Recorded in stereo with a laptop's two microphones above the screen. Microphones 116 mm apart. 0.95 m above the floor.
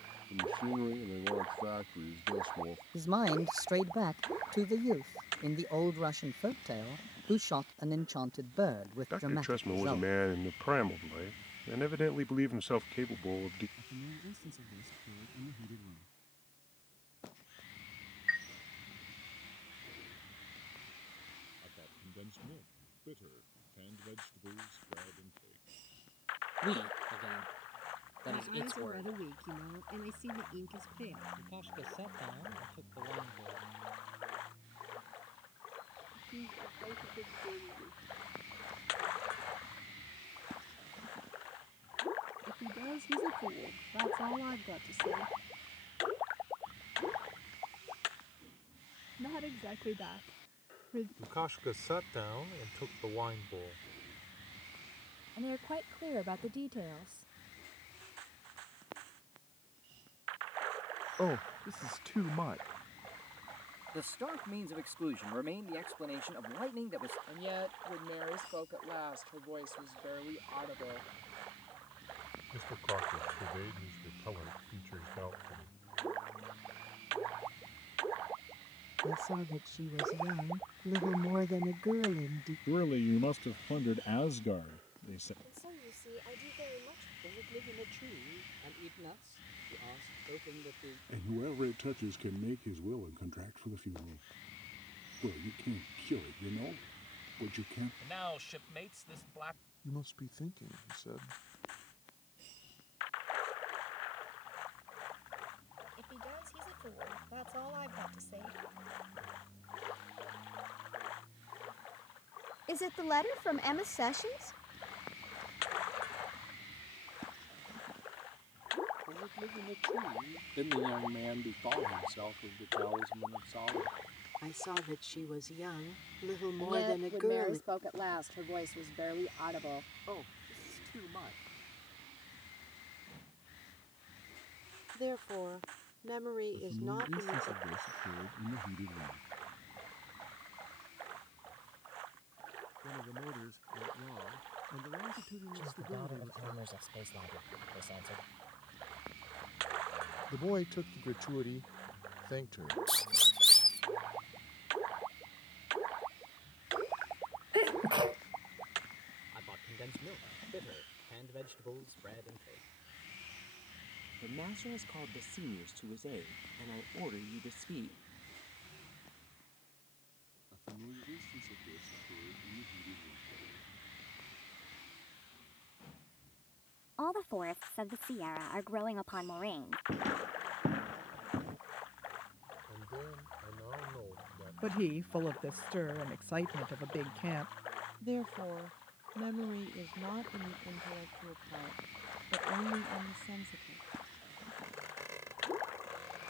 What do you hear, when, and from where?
0.3 s a man speaking: 45° right (ahead or behind)
2.9 s a man speaking: 30° right (ahead or behind)
9.1 s a man speaking: 5° right (ahead or behind)
13.8 s a man speaking: 80° right
18.3 s a chime: 5° right (ahead or behind)
21.6 s a man speaking: 60° right (ahead or behind)
26.6 s a man speaking: 40° left (ahead or behind)
28.3 s a woman speaking: 85° right
31.4 s a man speaking: 80° right
36.1 s a woman speaking: 10° right (ahead or behind)
42.5 s a woman speaking: 40° right (ahead or behind)
49.2 s a woman speaking: 20° right (ahead or behind)
51.2 s a man speaking: 25° right (ahead or behind)
55.4 s a woman speaking: 40° right (ahead or behind)
61.2 s a man speaking: 5° right (ahead or behind)
63.9 s a man speaking: 20° right (ahead or behind)
67.3 s a woman speaking: 45° right (ahead or behind)
72.5 s a man speaking: 20° right (ahead or behind)
79.0 s a woman speaking: 30° right (ahead or behind)
82.7 s a man speaking: 70° left (ahead or behind)
85.4 s a woman speaking: 70° right (ahead or behind)
87.2 s a man speaking: 85° right
91.1 s a man speaking: 80° right
98.0 s a man speaking: centre (ahead or behind)
99.8 s a man speaking: 35° left (ahead or behind)
106.0 s a woman speaking: 75° right (ahead or behind)
112.7 s a woman speaking: 25° left (ahead or behind)
119.1 s a man speaking: 60° right (ahead or behind)
120.6 s a man speaking: 45° right (ahead or behind)
124.4 s a woman speaking: 5° left (ahead or behind)
126.6 s a woman speaking: 40° right (ahead or behind)
130.1 s a man speaking: 30° right (ahead or behind)
134.9 s a woman speaking: 40° right (ahead or behind)
136.5 s a man speaking: 80° right
142.8 s a man speaking: 25° right (ahead or behind)
145.5 s a man speaking: 50° right (ahead or behind)
150.3 s a man speaking: 35° left (ahead or behind)
152.9 s a siren: 5° left (ahead or behind)
157.5 s a sneeze: 40° right (ahead or behind)
159.3 s a man speaking: 15° right (ahead or behind)
164.2 s a woman speaking: 50° right (ahead or behind)
170.5 s a man speaking: 65° right (ahead or behind)
177.0 s a woman speaking: 15° left (ahead or behind)
179.9 s footsteps: 85° right; by 181.6 s 80° right
182.7 s a man speaking: 45° right (ahead or behind)
184.6 s a woman speaking: 15° right (ahead or behind)
188.0 s a woman speaking: 50° right (ahead or behind)
194.6 s a squeak: 25° right (ahead or behind)